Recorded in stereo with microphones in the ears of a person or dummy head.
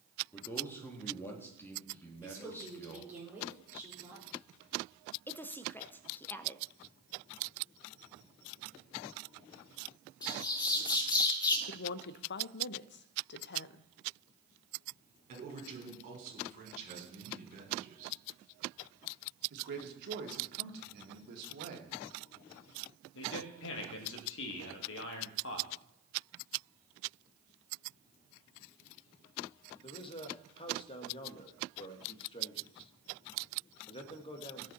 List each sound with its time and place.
0.3 s a man speaking: 20° left (ahead or behind), 2.5 m
2.2 s a woman speaking: 5° right (ahead or behind), 4 m
5.3 s a woman speaking: 15° left (ahead or behind), 0.9 m
10.2 s a bird: 30° left (ahead or behind), 1.1 m
11.7 s a woman speaking: 45° left (ahead or behind), 0.7 m
15.3 s a man speaking: 35° right (ahead or behind), 5 m
19.5 s a man speaking: 45° right (ahead or behind), 2.5 m
23.1 s a man speaking: 70° left (ahead or behind), 2.5 m
29.8 s a man speaking: 35° left (ahead or behind), 1.7 m